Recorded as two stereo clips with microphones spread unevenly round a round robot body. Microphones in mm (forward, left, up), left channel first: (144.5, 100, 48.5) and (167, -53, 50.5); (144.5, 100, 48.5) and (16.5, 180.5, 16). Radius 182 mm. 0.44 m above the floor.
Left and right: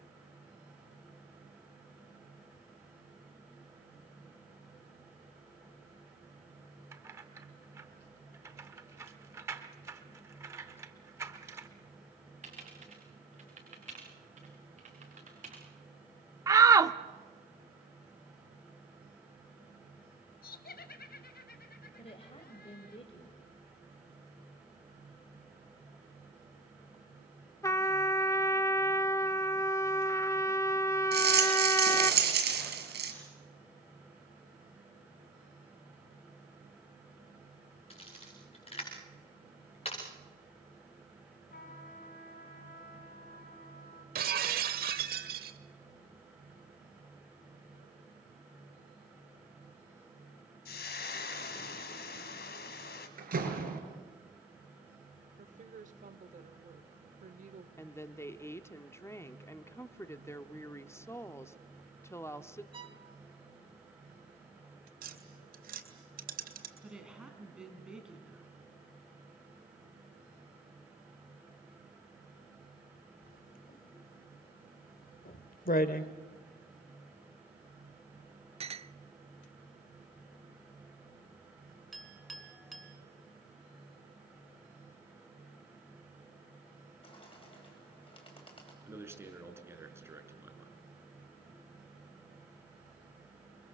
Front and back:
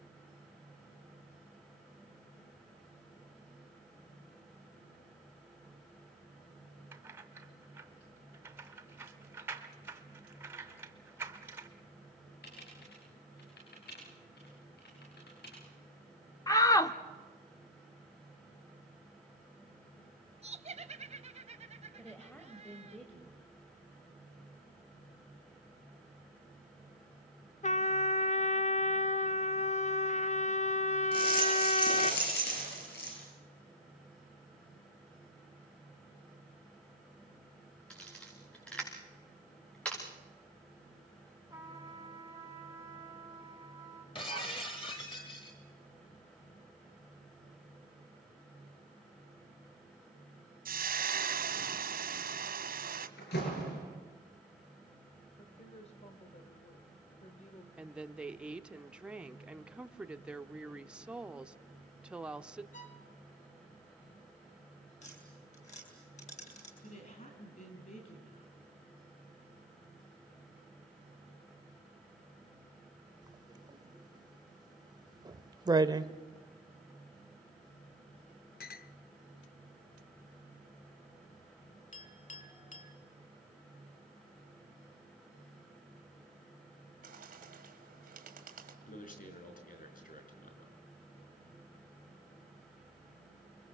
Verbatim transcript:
But it hadn't been digging. And then they ate and drank and comforted their weary souls till Alcibiades. But it hadn't been big enough. Writing. Another standard altogether is directed by them.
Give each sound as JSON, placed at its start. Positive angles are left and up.
{"t": 6.9, "sound": "keys jangling", "azimuth_deg": -150, "distance_m": 0.6}
{"t": 12.4, "sound": "typing on a keyboard", "azimuth_deg": -40, "distance_m": 7.5}
{"t": 16.5, "sound": "a shout", "azimuth_deg": -100, "distance_m": 0.7}
{"t": 20.4, "sound": "laughter", "azimuth_deg": 110, "distance_m": 2.5}
{"t": 22.0, "sound": "a woman speaking", "azimuth_deg": 50, "distance_m": 2.5}
{"t": 27.6, "sound": "a trumpet", "azimuth_deg": 25, "distance_m": 0.6}
{"t": 31.1, "sound": "a rattle", "azimuth_deg": -80, "distance_m": 7.0}
{"t": 37.9, "sound": "a camera shutter", "azimuth_deg": 50, "distance_m": 8.0}
{"t": 41.5, "sound": "a trumpet", "azimuth_deg": 80, "distance_m": 4.0}
{"t": 44.1, "sound": "breaking glass", "azimuth_deg": -105, "distance_m": 0.9}
{"t": 50.6, "sound": "frying", "azimuth_deg": 130, "distance_m": 1.4}
{"t": 53.2, "sound": "a door slam", "azimuth_deg": -60, "distance_m": 6.0}
{"t": 55.4, "sound": "a woman speaking", "azimuth_deg": -90, "distance_m": 1.1}
{"t": 57.8, "sound": "a woman speaking", "azimuth_deg": 130, "distance_m": 0.8}
{"t": 62.7, "sound": "a violin", "azimuth_deg": -45, "distance_m": 1.4}
{"t": 65.0, "sound": "tapping", "azimuth_deg": -95, "distance_m": 3.0}
{"t": 66.8, "sound": "a woman speaking", "azimuth_deg": 5, "distance_m": 4.0}
{"t": 73.2, "sound": "writing", "azimuth_deg": 90, "distance_m": 1.2}
{"t": 78.6, "sound": "a clink", "azimuth_deg": -35, "distance_m": 0.5}
{"t": 81.9, "sound": "a clink", "azimuth_deg": 10, "distance_m": 3.5}
{"t": 87.0, "sound": "a bird", "azimuth_deg": 165, "distance_m": 2.5}
{"t": 88.9, "sound": "a man speaking", "azimuth_deg": -5, "distance_m": 5.5}